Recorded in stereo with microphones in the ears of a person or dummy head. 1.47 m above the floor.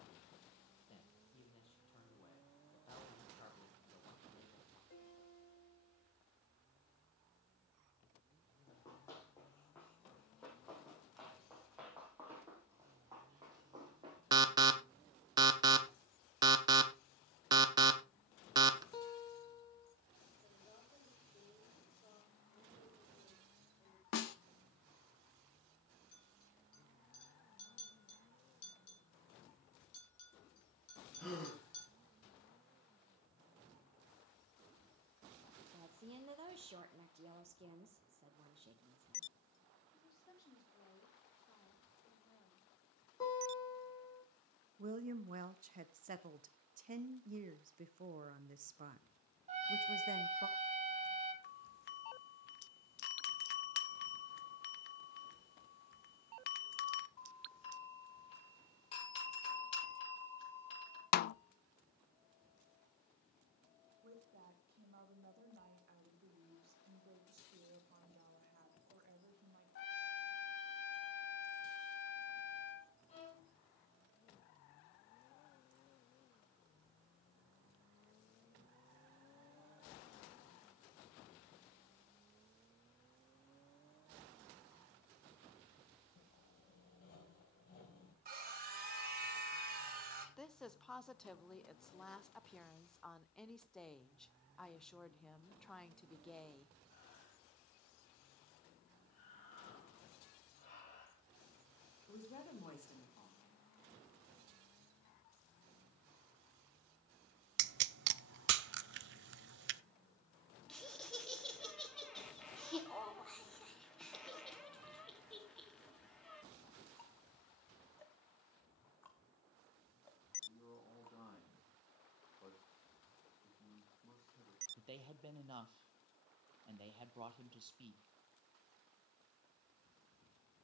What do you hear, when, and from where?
0.9 s a man speaking: 30° left (ahead or behind), 2 m
4.9 s a piano: 55° left (ahead or behind), 2.0 m
8.7 s running footsteps: 25° left (ahead or behind), 5 m; by 14.2 s 25° right (ahead or behind), 4.5 m
14.3 s an alarm: 15° right (ahead or behind), 0.9 m
18.9 s a guitar: 20° left (ahead or behind), 1.7 m
20.4 s a woman speaking: 35° left (ahead or behind), 8 m
24.1 s a snare drum: 55° left (ahead or behind), 1.3 m
26.1 s a clink: 35° left (ahead or behind), 6 m
31.2 s a gasp: 5° left (ahead or behind), 6.5 m
35.7 s a woman speaking: 35° right (ahead or behind), 1.1 m
39.9 s a woman speaking: 25° left (ahead or behind), 4 m
43.2 s a guitar: 20° left (ahead or behind), 6 m
44.8 s a woman speaking: 50° right (ahead or behind), 0.7 m
49.5 s a trumpet: 35° right (ahead or behind), 1.8 m
51.4 s a doorbell: 50° left (ahead or behind), 0.7 m
57.2 s a doorbell: 35° left (ahead or behind), 7.5 m
61.1 s a snare drum: 50° left (ahead or behind), 0.5 m
64.0 s a woman speaking: 60° right (ahead or behind), 2.5 m
69.8 s a trumpet: 50° left (ahead or behind), 1.8 m
73.1 s a violin: 35° left (ahead or behind), 4 m
86.2 s sawing: 55° left (ahead or behind), 4.5 m
88.2 s a scream: 55° right (ahead or behind), 2.5 m
90.4 s a woman speaking: centre (ahead or behind), 0.9 m
96.9 s breathing: 45° left (ahead or behind), 5.5 m
102.1 s a woman speaking: 35° left (ahead or behind), 3 m
107.6 s a pop: 55° right (ahead or behind), 0.6 m
110.7 s laughter: centre (ahead or behind), 2.5 m
117.0 s ticking: 10° left (ahead or behind), 2 m
120.5 s a man speaking: 10° left (ahead or behind), 2.5 m
124.8 s a man speaking: 25° right (ahead or behind), 1.0 m